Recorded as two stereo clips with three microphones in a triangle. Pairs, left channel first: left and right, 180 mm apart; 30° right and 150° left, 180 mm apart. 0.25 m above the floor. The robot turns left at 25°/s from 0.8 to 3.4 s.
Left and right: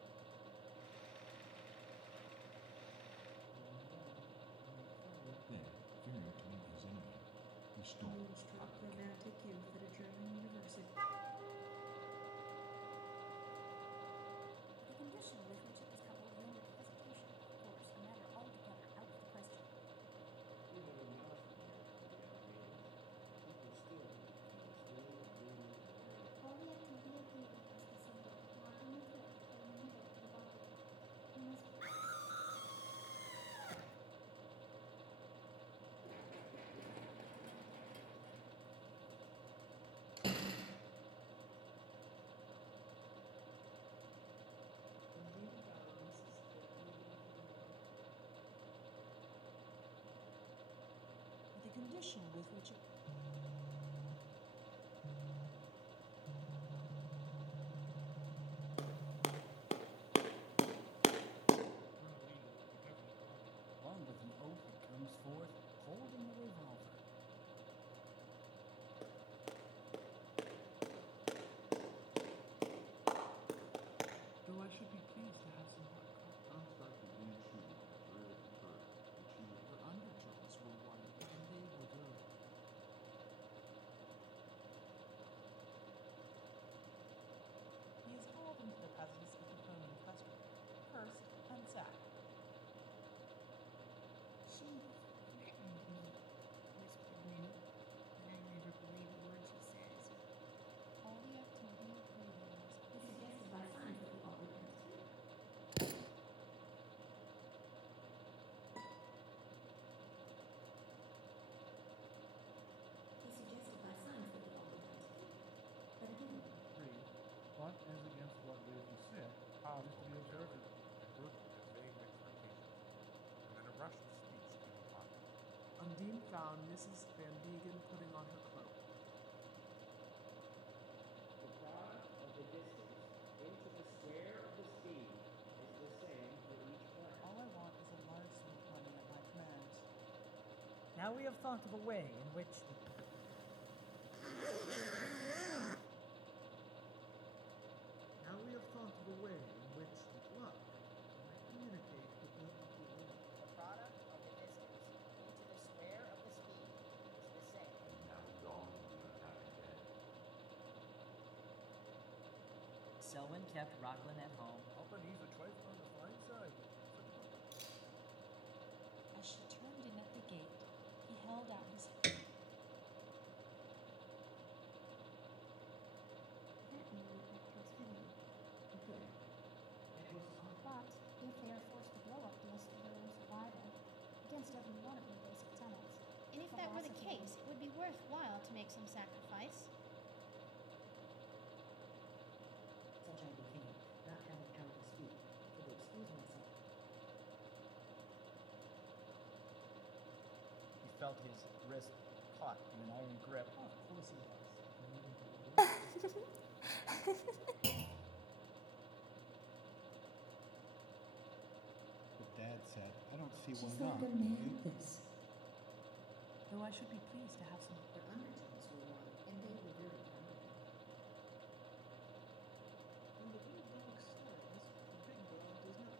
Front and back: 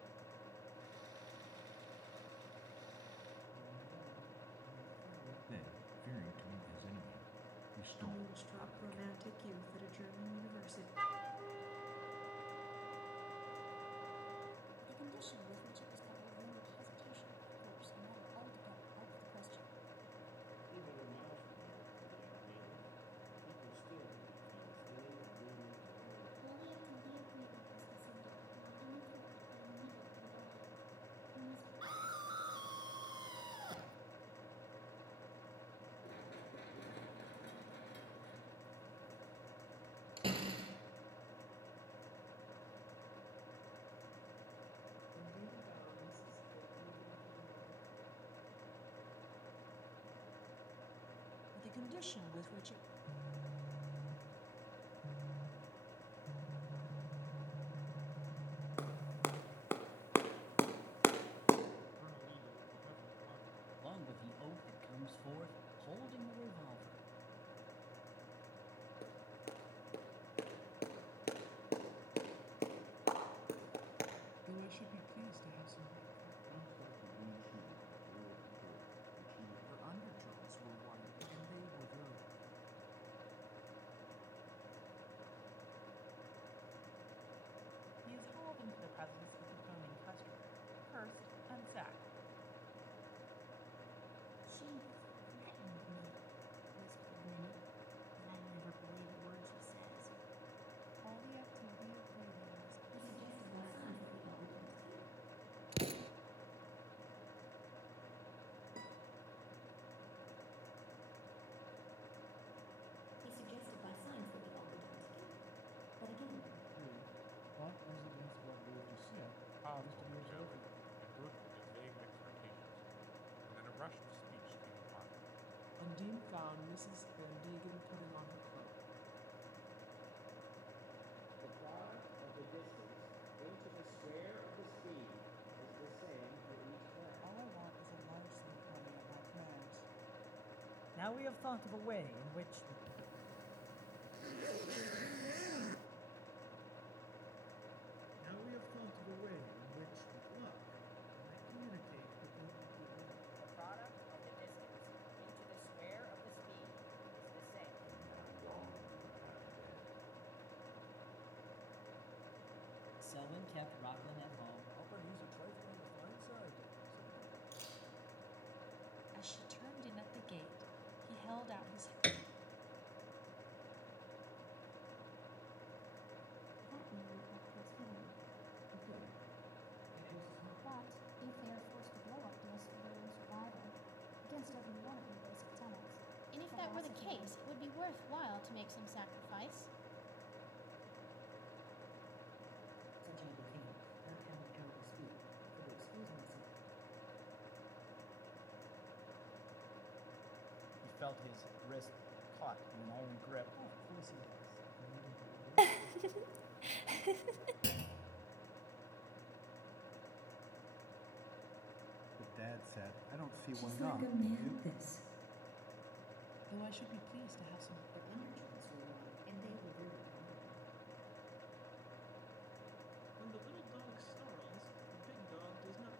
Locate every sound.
3.5 s a woman speaking: 160° right, 6.5 m
5.5 s a man speaking: 135° right, 2 m
8.0 s a woman speaking: 120° right, 4 m
11.0 s a flute: 135° right, 0.6 m
14.8 s a woman speaking: 165° right, 2 m
20.7 s a man speaking: 75° right, 6 m
26.4 s a woman speaking: 165° left, 6.5 m
31.8 s a scream: 85° left, 3.5 m
36.0 s running footsteps: 50° right, 5 m; by 40.6 s 40° right, 7 m
40.2 s a door slam: 150° right, 3.5 m
45.1 s a woman speaking: 65° right, 7 m
51.5 s a woman speaking: 120° right, 1.2 m
52.9 s a phone buzzing: 30° left, 1.8 m
58.8 s a clap: 45° left, 1.5 m
62.0 s a man speaking: 95° left, 2 m
63.7 s a man speaking: 130° right, 1.4 m
69.0 s a clap: 5° right, 4.5 m
74.5 s a woman speaking: 170° left, 2 m
76.5 s a man speaking: straight behind, 3 m
79.7 s a woman speaking: 140° right, 1.7 m
81.2 s a microwave: 55° right, 5.5 m
88.0 s a woman speaking: 75° left, 1.5 m
94.5 s a woman speaking: 75° left, 2.5 m
101.0 s a woman speaking: 140° right, 1.3 m
102.9 s a woman speaking: 170° left, 9.5 m
105.7 s an explosion: 150° right, 1.0 m
108.8 s a guitar: 170° right, 4.5 m
113.2 s a woman speaking: 80° right, 8.5 m
116.8 s a man speaking: 15° right, 1.3 m
119.6 s a man speaking: 130° right, 1.0 m
125.8 s a woman speaking: 160° right, 1.7 m
131.4 s a man speaking: 140° right, 4.5 m
137.2 s a woman speaking: 125° left, 1.6 m
141.0 s a man speaking: 30° left, 1.0 m
142.9 s a zipper: 175° left, 1.0 m
148.2 s a man speaking: 160° left, 2.5 m
153.4 s a man speaking: 90° right, 1.5 m
157.8 s a man speaking: 165° right, 9.5 m
163.0 s a man speaking: 5° left, 2 m
164.8 s a man speaking: 20° right, 1.3 m
167.5 s a camera shutter: 105° right, 6.5 m
169.1 s a woman speaking: 125° right, 1.7 m
172.0 s a piano: 115° right, 0.7 m
176.6 s a woman speaking: 105° right, 1.7 m
178.7 s a man speaking: 175° left, 7 m
180.6 s a woman speaking: 30° left, 1.8 m
186.3 s a woman speaking: 75° right, 1.1 m
193.0 s a man speaking: 175° right, 5.5 m
200.8 s a man speaking: 65° right, 1.2 m
203.6 s a man speaking: 45° right, 2 m
205.6 s a giggle: 150° left, 0.6 m
207.6 s a clunk: 35° right, 1.1 m
212.2 s a man speaking: 80° left, 1.3 m
213.5 s a woman speaking: 25° right, 5 m
216.5 s a woman speaking: 15° right, 1.5 m
217.9 s a woman speaking: 160° right, 5.5 m
223.2 s a woman speaking: 60° left, 3 m